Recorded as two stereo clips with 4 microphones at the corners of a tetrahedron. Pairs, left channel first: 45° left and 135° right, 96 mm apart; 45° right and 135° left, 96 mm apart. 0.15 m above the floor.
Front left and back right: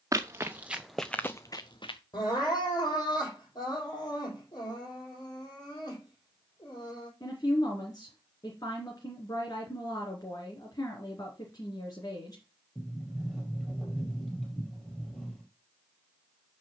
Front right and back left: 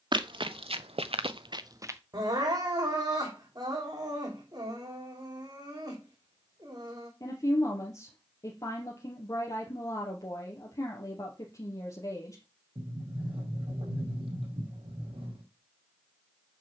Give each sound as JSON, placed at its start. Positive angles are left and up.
{"t": 0.1, "sound": "running footsteps", "azimuth_deg": 170, "distance_m": 1.5}
{"t": 2.1, "sound": "crying", "azimuth_deg": 90, "distance_m": 6.0}
{"t": 7.2, "sound": "a woman speaking", "azimuth_deg": 0, "distance_m": 2.5}
{"t": 12.8, "sound": "a sliding door", "azimuth_deg": 125, "distance_m": 5.0}